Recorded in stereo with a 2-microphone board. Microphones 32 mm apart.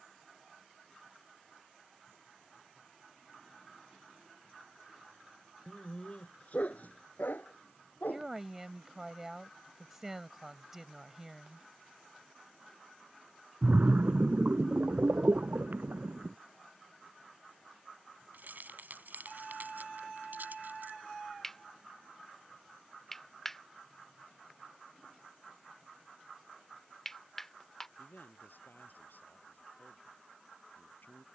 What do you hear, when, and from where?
5.7 s a dog barking: 25° left (ahead or behind); by 8.3 s 80° left
8.1 s a woman speaking: 10° right (ahead or behind)
13.6 s a splash: 75° right (ahead or behind)
18.3 s keys jangling: 75° right (ahead or behind)
21.4 s cutlery clinking: 10° left (ahead or behind)
28.0 s a man speaking: 85° left